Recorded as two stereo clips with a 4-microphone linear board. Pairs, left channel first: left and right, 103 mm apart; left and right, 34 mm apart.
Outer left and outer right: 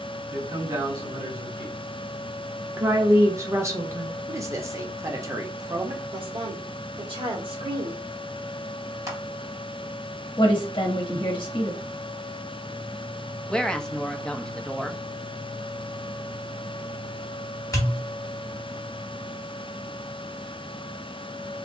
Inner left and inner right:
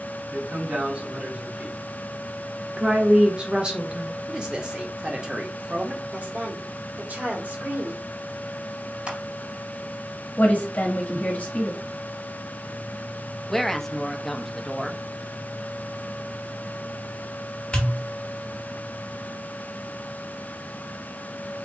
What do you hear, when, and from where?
0.3 s a man speaking: 40° right (ahead or behind), 2.5 m
2.8 s a woman speaking: 30° right (ahead or behind), 1.0 m
4.3 s a man speaking: 30° right (ahead or behind), 1.1 m
6.1 s a woman speaking: 55° right (ahead or behind), 2.0 m
9.1 s crushing: 30° right (ahead or behind), 2 m
10.4 s a woman speaking: 50° left (ahead or behind), 1.0 m
13.5 s a woman speaking: 10° left (ahead or behind), 0.6 m
17.7 s a pop: 35° left (ahead or behind), 1.1 m